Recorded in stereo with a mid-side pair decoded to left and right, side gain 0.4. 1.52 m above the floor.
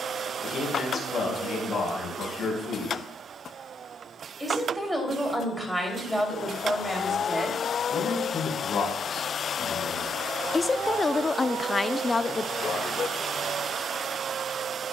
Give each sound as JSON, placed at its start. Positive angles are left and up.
{"t": 0.4, "sound": "a man speaking", "azimuth_deg": 40, "distance_m": 4.0}
{"t": 4.4, "sound": "a woman speaking", "azimuth_deg": -5, "distance_m": 3.0}
{"t": 7.9, "sound": "a man speaking", "azimuth_deg": 50, "distance_m": 4.0}
{"t": 10.5, "sound": "a woman speaking", "azimuth_deg": 30, "distance_m": 0.5}
{"t": 12.6, "sound": "a man speaking", "azimuth_deg": 55, "distance_m": 1.6}